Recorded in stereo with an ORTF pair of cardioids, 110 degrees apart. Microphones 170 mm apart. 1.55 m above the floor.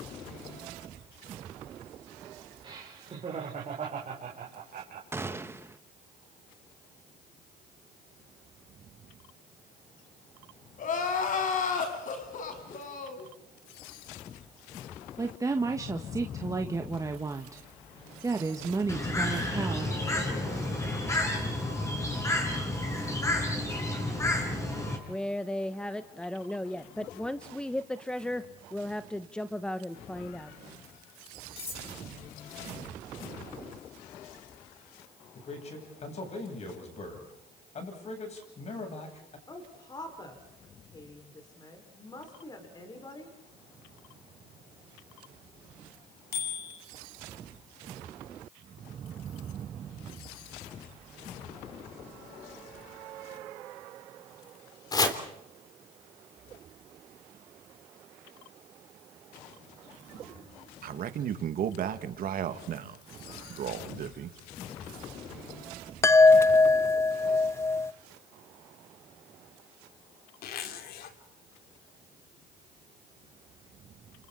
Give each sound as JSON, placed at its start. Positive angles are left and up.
{"t": 2.6, "sound": "laughter", "azimuth_deg": -30, "distance_m": 4.5}
{"t": 5.1, "sound": "a gunshot", "azimuth_deg": -15, "distance_m": 2.0}
{"t": 10.8, "sound": "crying", "azimuth_deg": 50, "distance_m": 5.5}
{"t": 15.2, "sound": "a woman speaking", "azimuth_deg": -20, "distance_m": 1.9}
{"t": 18.9, "sound": "a bird", "azimuth_deg": 15, "distance_m": 7.0}
{"t": 25.1, "sound": "a woman speaking", "azimuth_deg": 5, "distance_m": 1.2}
{"t": 31.6, "sound": "cutlery clinking", "azimuth_deg": 35, "distance_m": 9.0}
{"t": 35.4, "sound": "a man speaking", "azimuth_deg": 40, "distance_m": 10.0}
{"t": 39.5, "sound": "a woman speaking", "azimuth_deg": 25, "distance_m": 6.0}
{"t": 46.3, "sound": "a bicycle bell", "azimuth_deg": 60, "distance_m": 9.5}
{"t": 54.9, "sound": "chopping", "azimuth_deg": 20, "distance_m": 3.5}
{"t": 60.8, "sound": "a man speaking", "azimuth_deg": -60, "distance_m": 2.5}
{"t": 66.0, "sound": "a chime", "azimuth_deg": 15, "distance_m": 0.7}
{"t": 70.4, "sound": "a zipper", "azimuth_deg": 70, "distance_m": 2.5}